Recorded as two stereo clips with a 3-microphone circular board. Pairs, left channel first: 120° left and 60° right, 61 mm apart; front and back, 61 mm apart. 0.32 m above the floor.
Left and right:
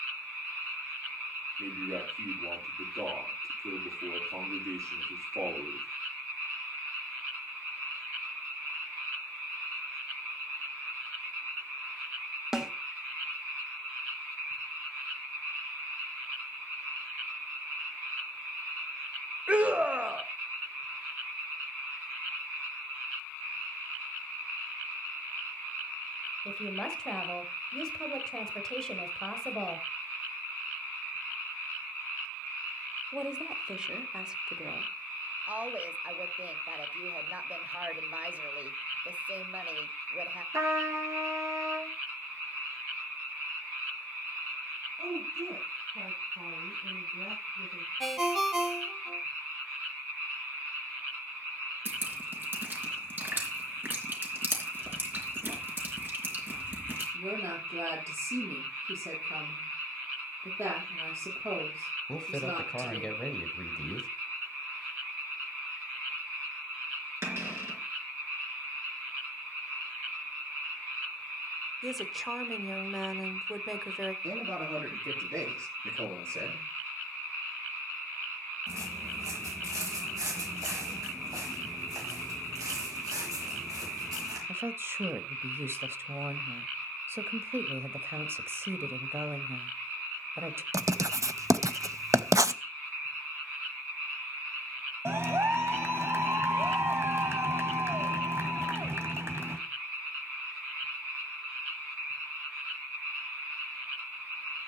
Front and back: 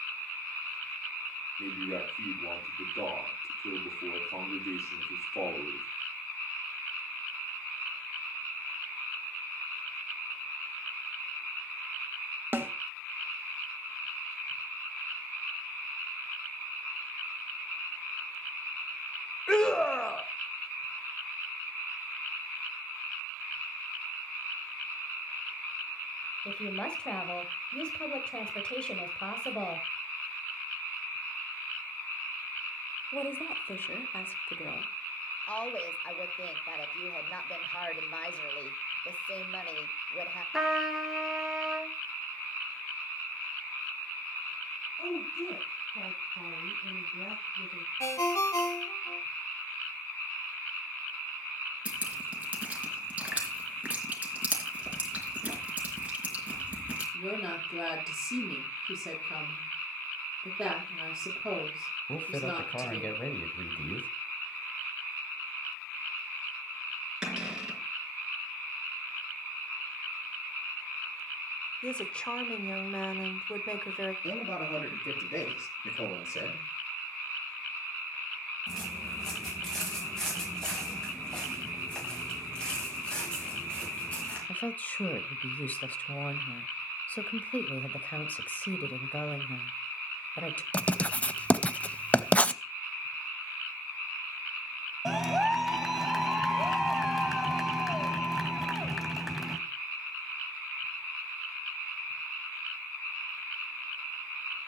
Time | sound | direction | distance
1.6 | a man speaking | 35° right | 7.5 m
12.5 | a snare drum | 140° right | 1.0 m
19.5 | a scream | 50° right | 1.1 m
26.4 | a woman speaking | 50° left | 1.3 m
33.1 | a woman speaking | 10° left | 1.0 m
35.5 | a woman speaking | 35° right | 1.1 m
40.5 | a trumpet | 90° right | 2 m
45.0 | a woman speaking | 80° right | 8 m
48.0 | a ringtone | 25° left | 1.1 m
51.9 | dripping | 110° right | 3.5 m
57.1 | a woman speaking | 90° right | 8.5 m
62.1 | a man speaking | 45° left | 1.2 m
67.2 | a cupboard door | 100° right | 4.5 m
71.8 | a woman speaking | 30° left | 1.0 m
74.2 | a man speaking | 30° right | 6 m
78.7 | footsteps | 85° right | 9 m
84.5 | a woman speaking | 45° right | 1.1 m
90.7 | writing | 65° right | 0.5 m
95.0 | a clap | 95° right | 1.6 m